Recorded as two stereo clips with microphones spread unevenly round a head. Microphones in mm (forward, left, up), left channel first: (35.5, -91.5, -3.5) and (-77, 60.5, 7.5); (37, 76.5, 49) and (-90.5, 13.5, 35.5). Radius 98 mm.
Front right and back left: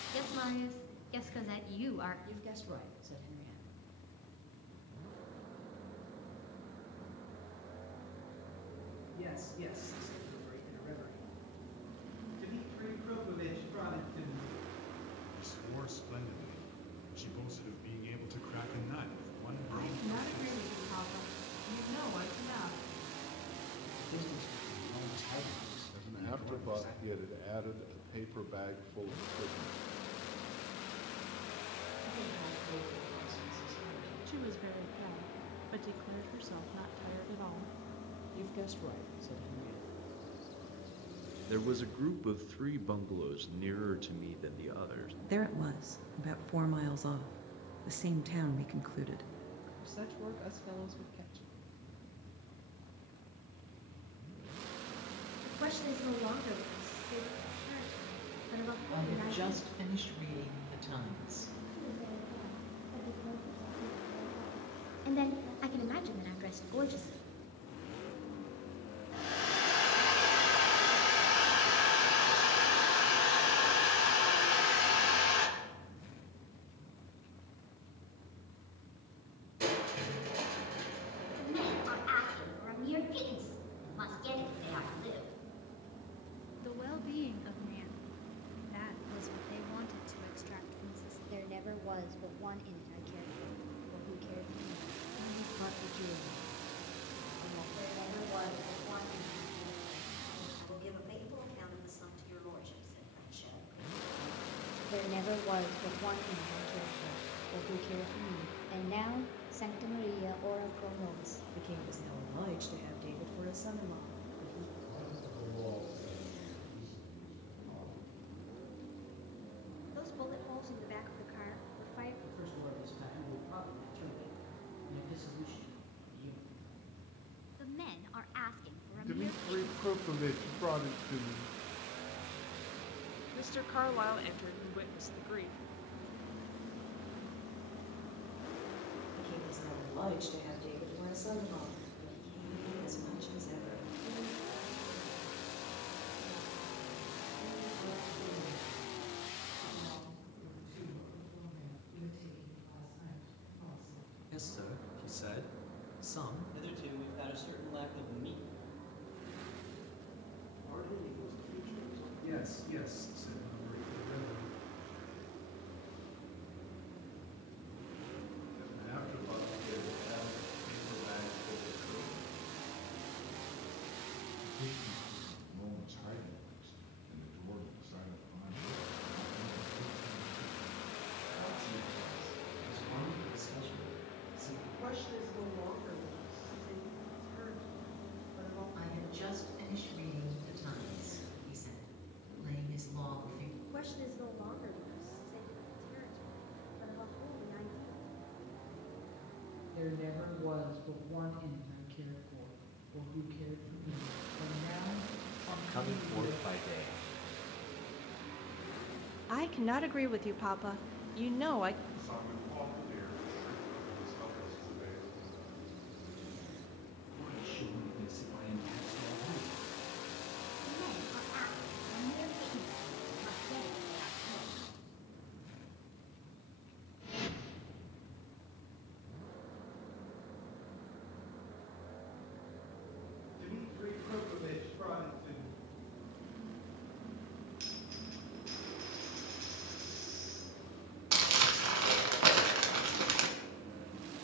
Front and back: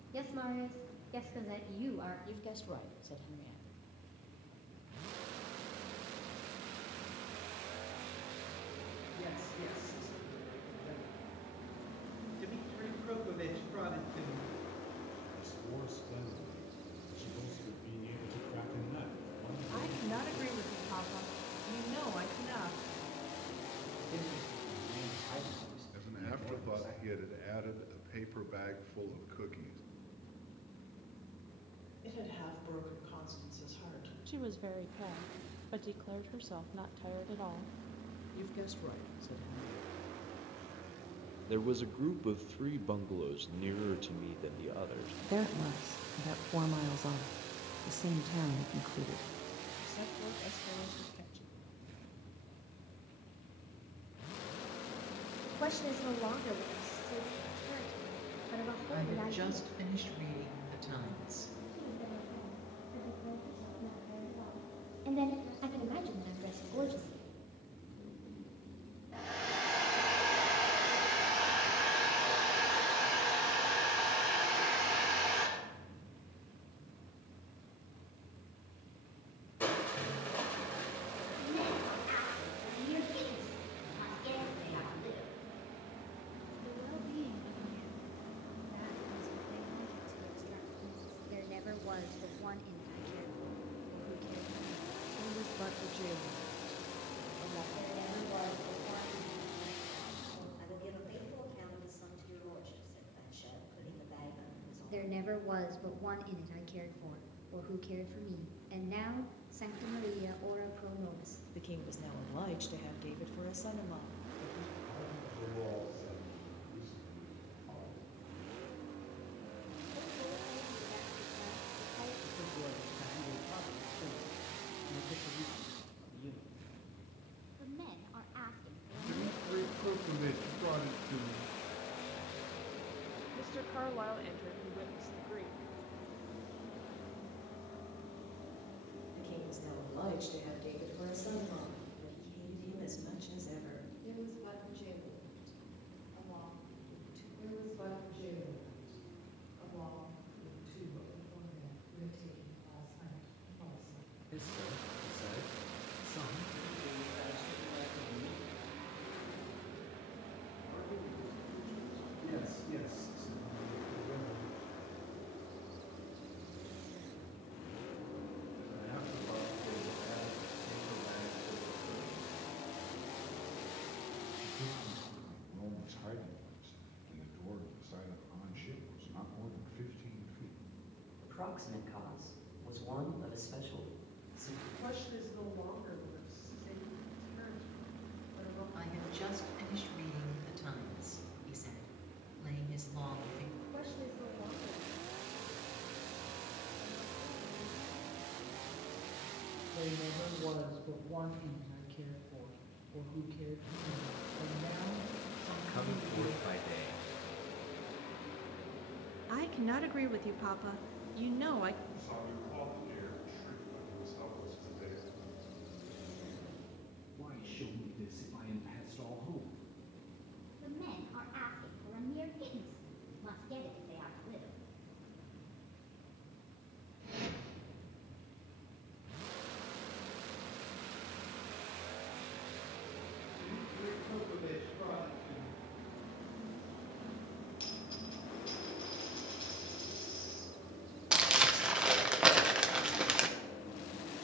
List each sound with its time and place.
0.1 s a woman speaking: 75° right, 1.3 m
2.2 s a woman speaking: 85° left, 1.3 m
9.1 s a man speaking: 15° right, 4 m
12.4 s a man speaking: 120° left, 7.5 m
15.4 s a man speaking: 35° right, 1.6 m
19.7 s a woman speaking: 115° left, 2.5 m
24.0 s a man speaking: 65° right, 3 m
25.9 s a man speaking: 165° right, 1.0 m
32.0 s a woman speaking: 70° left, 5 m
34.3 s a woman speaking: 145° left, 0.8 m
38.3 s a woman speaking: 5° left, 0.8 m
41.5 s a man speaking: 155° left, 0.6 m
45.2 s a woman speaking: 145° left, 0.5 m
49.8 s a woman speaking: 60° left, 1.0 m
55.5 s a woman speaking: 90° left, 1.6 m
58.9 s a woman speaking: 175° right, 1.6 m
61.7 s a woman speaking: 40° left, 3 m
65.0 s a woman speaking: 95° right, 1.1 m
69.1 s a hair dryer: 60° right, 3 m
79.6 s crushing: 95° left, 2.0 m
81.3 s a woman speaking: 30° right, 7.5 m
86.6 s a woman speaking: 95° right, 0.8 m
91.3 s a woman speaking: 175° right, 0.8 m
95.2 s a woman speaking: 120° left, 1.3 m
97.7 s a woman speaking: 65° left, 8 m
100.6 s a woman speaking: 20° right, 5.5 m
104.9 s a woman speaking: 115° right, 1.1 m
111.5 s a woman speaking: 70° left, 1.3 m
114.8 s a man speaking: 100° left, 8.5 m
120.0 s a woman speaking: 95° right, 1.7 m
122.2 s a man speaking: 100° left, 1.6 m
127.6 s a woman speaking: 85° right, 0.6 m
129.1 s a man speaking: 135° right, 0.8 m
133.3 s a woman speaking: 65° right, 0.5 m
139.2 s a woman speaking: 10° left, 6 m
144.0 s a woman speaking: 65° left, 5 m
147.4 s a woman speaking: 110° left, 8.5 m
154.3 s a man speaking: 55° right, 1.6 m
156.5 s a man speaking: 175° right, 3.5 m
160.7 s a man speaking: 5° left, 3.5 m
162.2 s a man speaking: 45° right, 4.5 m
168.6 s a man speaking: 65° left, 8 m
174.4 s a man speaking: 135° left, 2.0 m
181.2 s a man speaking: 100° left, 8 m
184.6 s a woman speaking: 40° left, 5 m
188.8 s a woman speaking: 120° left, 8 m
193.6 s a woman speaking: 85° right, 3.5 m
199.7 s a woman speaking: 150° left, 2.5 m
205.5 s a man speaking: 20° left, 1.3 m
209.3 s a woman speaking: 145° right, 0.8 m
211.9 s a man speaking: 55° left, 7.5 m
217.2 s a man speaking: 50° right, 1.5 m
220.6 s a woman speaking: 85° right, 1.7 m
227.0 s a whoosh: 115° right, 3 m
233.4 s a man speaking: 65° left, 6 m
237.6 s a dropped coin: 80° left, 5.5 m
241.1 s crumpling: 120° left, 1.5 m